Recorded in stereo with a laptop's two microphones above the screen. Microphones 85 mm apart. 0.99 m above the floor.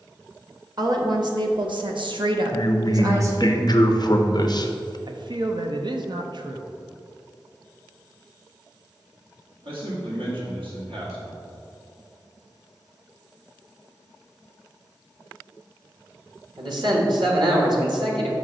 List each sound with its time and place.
0.8 s a woman speaking: 50° right (ahead or behind), 1.2 m; by 3.5 s 30° right (ahead or behind), 0.9 m
2.5 s a man speaking: 55° left (ahead or behind), 0.6 m
5.1 s a man speaking: 60° right (ahead or behind), 0.6 m
9.6 s a man speaking: 80° right, 1.6 m
16.6 s a man speaking: 60° right (ahead or behind), 1.5 m